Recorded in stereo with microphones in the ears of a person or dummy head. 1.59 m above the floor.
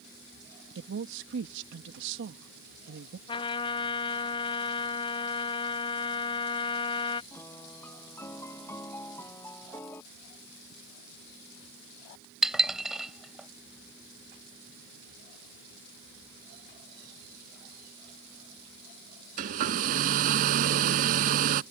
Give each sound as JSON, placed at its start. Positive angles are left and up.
{"t": 0.8, "sound": "a woman speaking", "side_deg": -70}
{"t": 3.3, "sound": "a trumpet", "side_deg": 30}
{"t": 7.3, "sound": "a piano", "side_deg": 15}
{"t": 12.4, "sound": "dishes clattering", "side_deg": 0}
{"t": 19.4, "sound": "a hair dryer", "side_deg": -50}